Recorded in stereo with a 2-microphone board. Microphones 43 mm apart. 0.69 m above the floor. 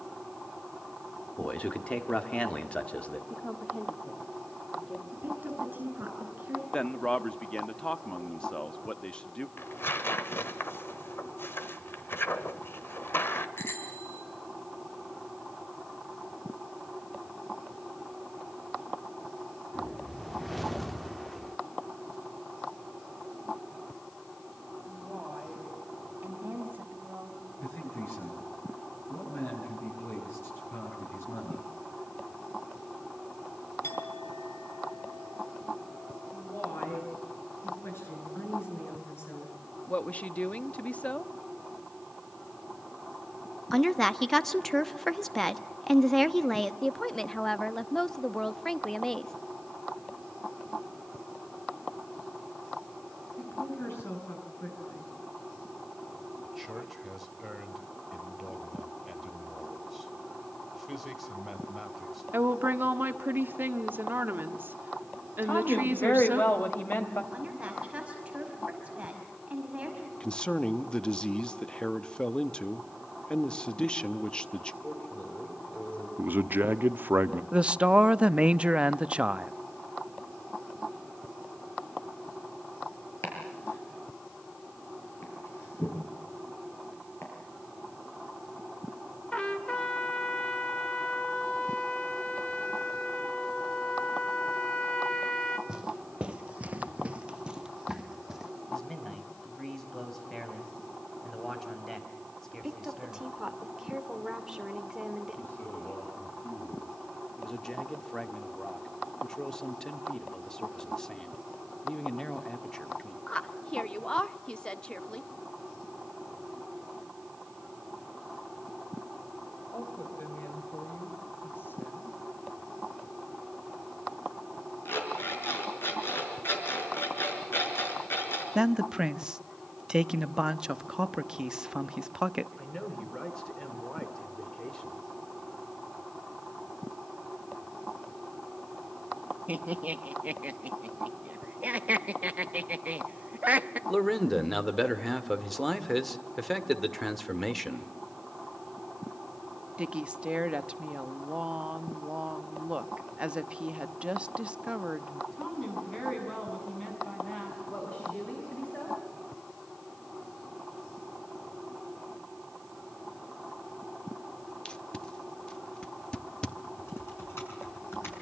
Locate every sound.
1.4 s a man speaking: 30° left (ahead or behind), 2 m
3.3 s a woman speaking: 20° left (ahead or behind), 1.7 m
5.1 s a woman speaking: 55° right (ahead or behind), 8.5 m
6.7 s a man speaking: 25° left (ahead or behind), 0.9 m
9.6 s tearing paper: 65° left (ahead or behind), 1.3 m
13.6 s a bicycle bell: 75° left (ahead or behind), 4 m
19.7 s a whoosh: centre (ahead or behind), 0.7 m
24.9 s a woman speaking: 5° right (ahead or behind), 5.5 m
26.2 s a woman speaking: 45° right (ahead or behind), 5.5 m
27.6 s a man speaking: 70° left (ahead or behind), 8.5 m
33.8 s a clink: 85° left, 3.5 m
36.3 s a woman speaking: 75° left (ahead or behind), 9.5 m
39.9 s a woman speaking: 35° left (ahead or behind), 0.7 m
43.7 s a woman speaking: 5° left (ahead or behind), 0.9 m
46.8 s a woman speaking: 10° left (ahead or behind), 0.6 m
53.4 s a woman speaking: 70° left (ahead or behind), 10 m
56.4 s a man speaking: 5° right (ahead or behind), 3 m
62.3 s a woman speaking: 60° right (ahead or behind), 1.4 m
65.4 s a woman speaking: 60° left (ahead or behind), 3.5 m
67.3 s a woman speaking: 30° right (ahead or behind), 4.5 m
70.2 s a man speaking: 20° left (ahead or behind), 1.0 m
74.8 s a man speaking: 40° left (ahead or behind), 9 m
76.2 s a man speaking: 55° right (ahead or behind), 0.9 m
77.5 s a man speaking: 30° right (ahead or behind), 0.5 m
83.2 s chopping: 75° left (ahead or behind), 6.5 m
89.3 s a trumpet: 25° left (ahead or behind), 2.5 m
95.7 s footsteps: 20° right (ahead or behind), 1.6 m; by 98.5 s 10° right (ahead or behind), 2 m
98.7 s a man speaking: 10° left (ahead or behind), 4.5 m
102.5 s a woman speaking: 15° right (ahead or behind), 2.5 m
105.4 s a man speaking: 45° left (ahead or behind), 6 m
107.4 s a man speaking: 15° left (ahead or behind), 1.4 m
113.3 s a woman speaking: 20° left (ahead or behind), 1.1 m
119.7 s a woman speaking: 60° left (ahead or behind), 4.5 m
124.8 s an alarm clock: 65° left (ahead or behind), 4.5 m
128.6 s a man speaking: 20° right (ahead or behind), 0.7 m
132.6 s a man speaking: 20° left (ahead or behind), 2.5 m
139.5 s laughter: 40° right (ahead or behind), 0.6 m
143.9 s a man speaking: centre (ahead or behind), 1.6 m
149.8 s a woman speaking: 30° right (ahead or behind), 0.8 m
155.3 s a woman speaking: 15° left (ahead or behind), 7 m
157.7 s a woman speaking: 35° left (ahead or behind), 5.5 m
164.7 s tape being pulled: 25° left (ahead or behind), 1.1 m
166.8 s typing on a keyboard: 80° left, 6.5 m